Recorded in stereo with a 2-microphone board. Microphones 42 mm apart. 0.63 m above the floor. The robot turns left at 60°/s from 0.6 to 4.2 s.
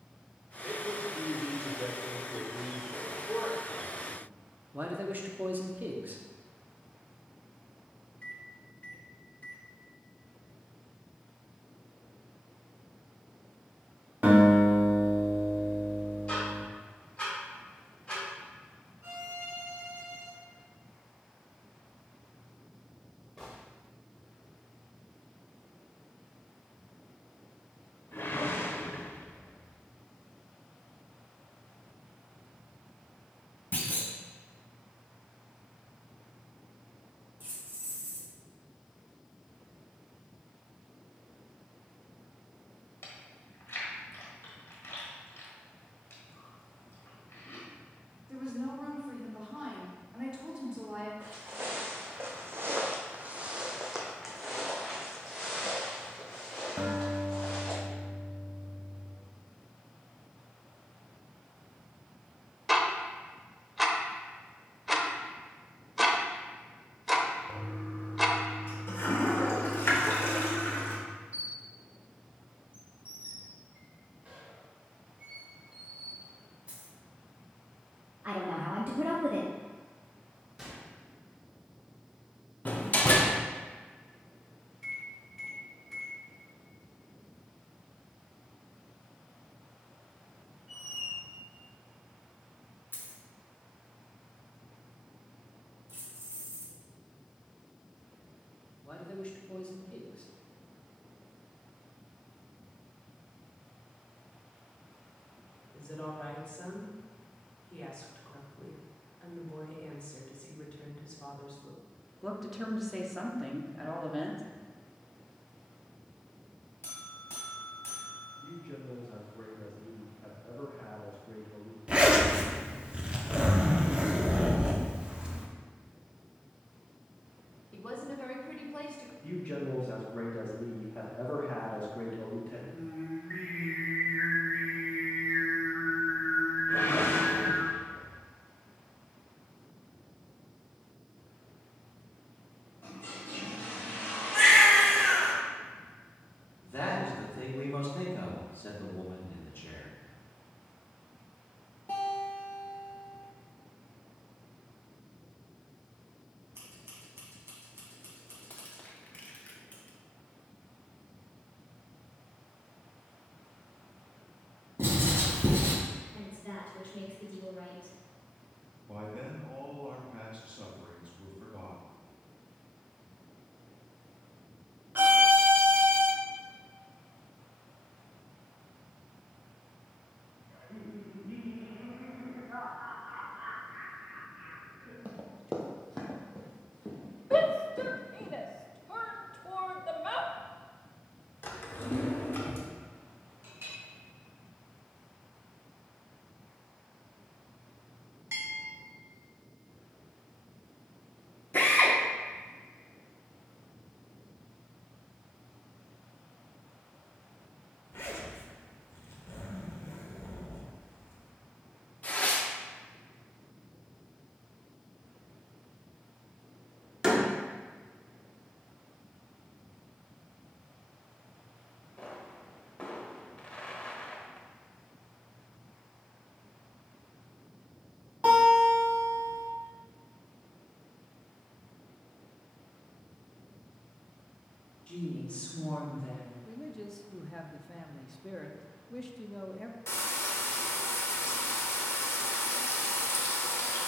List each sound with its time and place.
0.6 s a man speaking: 40° right, 1.4 m; by 4.2 s 110° left, 1.4 m
4.7 s a man speaking: 45° right (ahead or behind), 0.7 m
8.2 s a microwave: 30° left (ahead or behind), 0.7 m
14.2 s a guitar: 50° right (ahead or behind), 1.7 m
16.3 s ticking: 30° left (ahead or behind), 1.9 m
19.0 s a violin: 75° right (ahead or behind), 2 m
23.4 s a gunshot: 10° left (ahead or behind), 1.9 m
28.1 s a whoosh: 60° left (ahead or behind), 0.5 m
33.7 s a clunk: 45° left (ahead or behind), 1.4 m
37.4 s keys jangling: 55° right (ahead or behind), 2.5 m
43.0 s chewing: 70° left (ahead or behind), 1.4 m
48.3 s a woman speaking: 25° right (ahead or behind), 2 m
51.2 s footsteps: 55° right (ahead or behind), 2 m; by 57.8 s 25° left (ahead or behind), 4.5 m
56.8 s a guitar: 45° right (ahead or behind), 1.0 m
62.7 s ticking: centre (ahead or behind), 0.6 m
67.5 s a toilet flushing: 65° left (ahead or behind), 1.2 m
71.3 s a squeak: 30° right (ahead or behind), 3 m
76.7 s a dropped coin: 30° right (ahead or behind), 2 m
78.2 s a woman speaking: 45° right (ahead or behind), 0.7 m
80.6 s a gunshot: 15° right (ahead or behind), 1.4 m
82.7 s a door slam: 40° left (ahead or behind), 0.7 m
84.8 s a microwave: centre (ahead or behind), 2.5 m
90.7 s a squeak: 10° right (ahead or behind), 2.5 m
92.9 s a dropped coin: 50° left (ahead or behind), 1.3 m
95.9 s keys jangling: 85° right, 2.5 m
98.8 s a man speaking: 30° left (ahead or behind), 1.0 m
105.7 s a woman speaking: 30° left (ahead or behind), 1.6 m
112.2 s a woman speaking: 5° right (ahead or behind), 0.9 m
116.8 s a buzzer: 80° left, 1.8 m
118.4 s a man speaking: 20° left (ahead or behind), 1.1 m
121.9 s a zipper: 25° right (ahead or behind), 0.8 m
127.7 s a woman speaking: 30° left (ahead or behind), 1.0 m
129.2 s a man speaking: 30° left (ahead or behind), 1.1 m
132.7 s singing: 30° left (ahead or behind), 1.6 m
136.7 s a whoosh: 60° left (ahead or behind), 0.5 m
142.8 s a toilet flushing: 55° left (ahead or behind), 2.5 m
144.3 s a baby crying: 15° left (ahead or behind), 1.3 m
146.6 s a man speaking: 55° left (ahead or behind), 1.4 m
151.9 s a guitar: 40° left (ahead or behind), 1.5 m
156.6 s scissors: 85° right, 2 m
158.5 s crushing: 45° left (ahead or behind), 1.1 m
164.8 s writing: 75° right (ahead or behind), 1.5 m
166.1 s a woman speaking: 40° left (ahead or behind), 3 m
168.9 s a man speaking: 30° right (ahead or behind), 1.3 m
174.9 s a violin: 55° right (ahead or behind), 0.5 m
180.5 s laughter: 45° right (ahead or behind), 3 m
185.1 s running footsteps: 45° right (ahead or behind), 1.2 m; by 188.3 s 40° left (ahead or behind), 4.5 m
187.3 s a shout: 15° left (ahead or behind), 0.6 m
191.4 s a drawer: 55° left (ahead or behind), 0.9 m
193.4 s a clink: 65° right (ahead or behind), 1.7 m
198.3 s a bell: 80° right, 0.8 m
201.5 s a drill: 50° left (ahead or behind), 1.1 m
207.9 s a zipper: 80° left, 1.0 m
212.0 s tearing paper: 35° left (ahead or behind), 0.8 m
217.0 s a door slam: 15° right (ahead or behind), 1.1 m
222.0 s a pop: 25° left (ahead or behind), 0.9 m
228.2 s a guitar: 35° right (ahead or behind), 1.8 m
234.9 s a woman speaking: 30° left (ahead or behind), 1.3 m
236.4 s a man speaking: 10° left (ahead or behind), 0.5 m
239.9 s frying: 75° left (ahead or behind), 0.7 m